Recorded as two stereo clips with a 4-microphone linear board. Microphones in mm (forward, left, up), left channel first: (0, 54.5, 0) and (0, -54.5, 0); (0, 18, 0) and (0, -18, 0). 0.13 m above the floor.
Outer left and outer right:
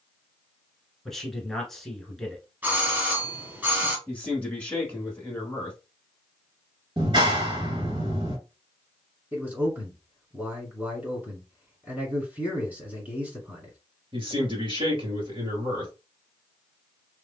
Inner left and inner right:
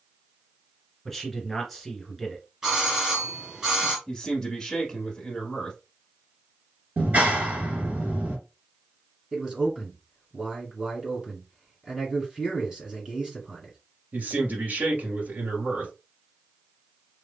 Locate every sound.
1.1 s a man speaking: 5° left (ahead or behind), 1.4 m
2.6 s a doorbell: 20° right (ahead or behind), 1.8 m
4.1 s a man speaking: 15° left (ahead or behind), 1.1 m
7.0 s a clap: 50° right (ahead or behind), 1.7 m
9.3 s a man speaking: 15° right (ahead or behind), 1.7 m
14.1 s a man speaking: 55° right (ahead or behind), 2 m